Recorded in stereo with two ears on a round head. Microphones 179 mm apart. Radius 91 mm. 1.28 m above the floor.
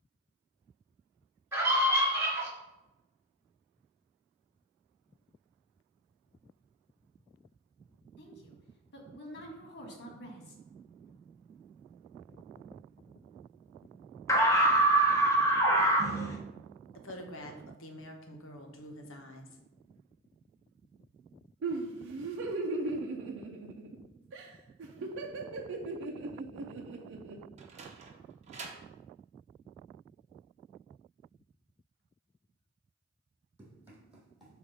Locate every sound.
1.5 s a scream: 10° right (ahead or behind), 3 m
8.2 s a woman speaking: 55° left (ahead or behind), 1.5 m
14.3 s a scream: 15° left (ahead or behind), 1.2 m
16.9 s a woman speaking: 70° left (ahead or behind), 1.0 m
21.6 s laughter: 65° right (ahead or behind), 0.7 m
27.6 s a sliding door: 35° right (ahead or behind), 0.9 m
33.6 s running footsteps: 15° right (ahead or behind), 2.5 m; by 34.7 s 5° left (ahead or behind), 2.5 m